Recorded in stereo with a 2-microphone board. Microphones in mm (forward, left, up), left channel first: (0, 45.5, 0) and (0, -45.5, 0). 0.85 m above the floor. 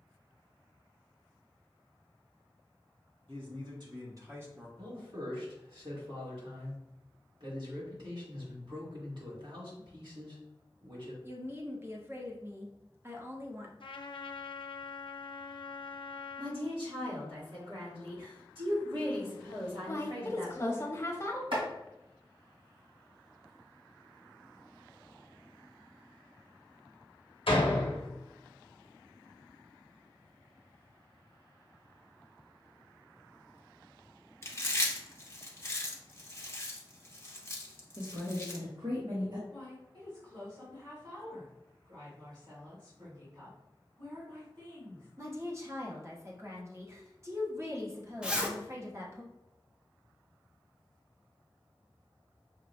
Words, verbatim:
He is neither to be enticed nor... Well, first, said Father Time, that his reputation has been broken into a thousand pieces, which are... You needn't be afraid of me. I only want... My dear child, I said grandly, do you really suppose I'm Why, afraid of that? Why, close on half hour? His brother had a great many... Uh, Why, it is close on the half hour, cried Marcella, springing up. Where are my things? My dear child, I said grandly, do you really suppose I'm afraid of that po-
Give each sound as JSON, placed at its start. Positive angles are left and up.
{"t": 3.3, "sound": "a man speaking", "side_deg": -65, "distance_m": 2.0}
{"t": 4.8, "sound": "a man speaking", "side_deg": -60, "distance_m": 1.9}
{"t": 11.2, "sound": "a woman speaking", "side_deg": -25, "distance_m": 0.8}
{"t": 13.8, "sound": "a trumpet", "side_deg": 65, "distance_m": 0.5}
{"t": 16.4, "sound": "a woman speaking", "side_deg": -80, "distance_m": 1.9}
{"t": 19.9, "sound": "a woman speaking", "side_deg": 30, "distance_m": 1.0}
{"t": 21.5, "sound": "chopping", "side_deg": -70, "distance_m": 2.0}
{"t": 27.5, "sound": "a door slam", "side_deg": 85, "distance_m": 0.9}
{"t": 34.4, "sound": "chewing", "side_deg": 30, "distance_m": 0.8}
{"t": 38.0, "sound": "a woman speaking", "side_deg": -50, "distance_m": 1.1}
{"t": 39.5, "sound": "a woman speaking", "side_deg": -60, "distance_m": 2.0}
{"t": 45.2, "sound": "a woman speaking", "side_deg": -30, "distance_m": 1.0}
{"t": 48.2, "sound": "a zipper", "side_deg": -10, "distance_m": 0.7}